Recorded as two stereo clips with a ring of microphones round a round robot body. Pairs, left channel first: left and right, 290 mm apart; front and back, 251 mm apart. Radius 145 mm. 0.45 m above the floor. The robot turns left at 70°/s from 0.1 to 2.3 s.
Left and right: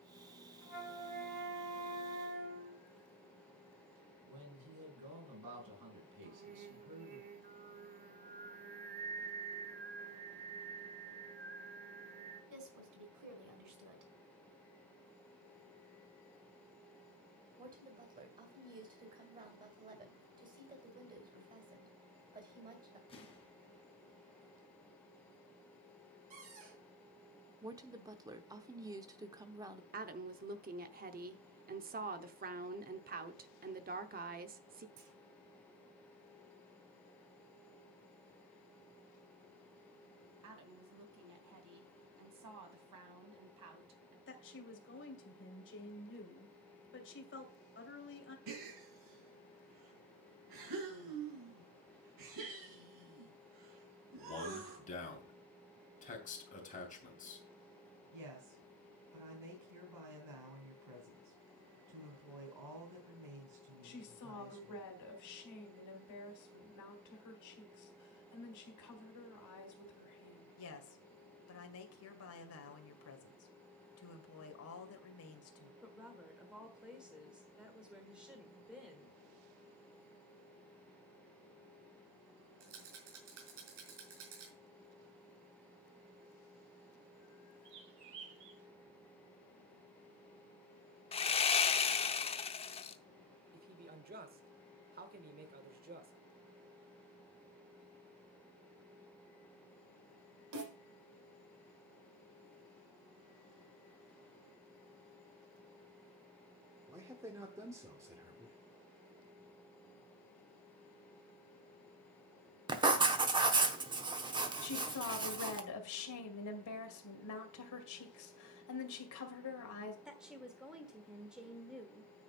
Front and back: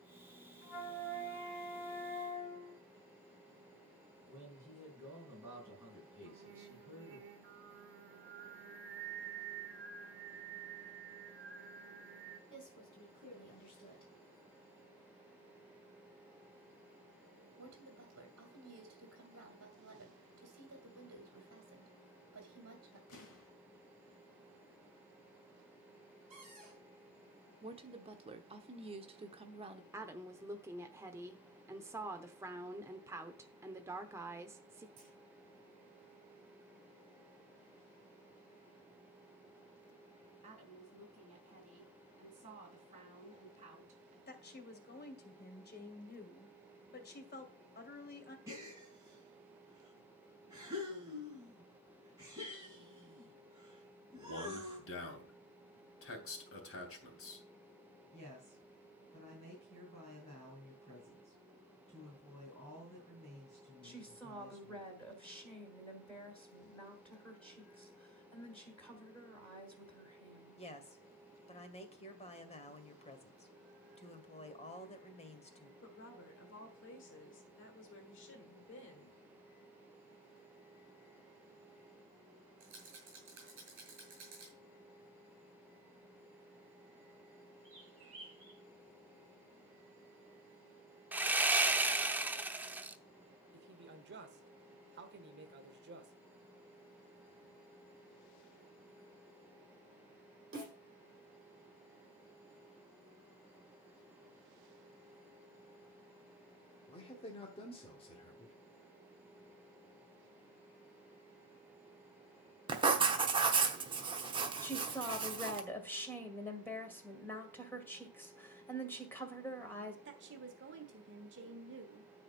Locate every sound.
0.6 s a flute: 10° left, 5.5 m; by 2.8 s 110° right, 5.5 m
4.2 s a man speaking: 100° right, 4 m
6.2 s singing: 145° right, 0.7 m
12.5 s a woman speaking: 75° right, 3.5 m
17.6 s a woman speaking: 150° right, 2.5 m
23.1 s an explosion: 20° left, 2.5 m
26.3 s a cupboard door: 115° right, 3.5 m
27.6 s a woman speaking: 150° right, 0.8 m
29.9 s a woman speaking: 110° right, 0.8 m
35.0 s a clunk: 115° right, 4 m
40.4 s a woman speaking: 115° right, 2.5 m
44.3 s a woman speaking: 45° left, 2.5 m
48.5 s a gasp: 100° right, 5 m
54.1 s a man speaking: 25° left, 3 m
58.1 s a woman speaking: 80° right, 4.5 m
63.8 s a woman speaking: 85° left, 3 m
70.6 s a woman speaking: 60° left, 2 m
75.8 s a woman speaking: 5° right, 1.6 m
82.6 s a rattle: 130° right, 4 m
87.6 s a bird: 115° right, 5.5 m
91.1 s sawing: 110° left, 0.7 m
93.5 s a man speaking: 140° right, 1.2 m
100.5 s a snare drum: 120° right, 6 m
106.9 s a man speaking: 25° right, 1.2 m
112.7 s writing: 140° right, 1.0 m
114.6 s a woman speaking: 80° left, 2 m
120.0 s a woman speaking: 175° right, 1.3 m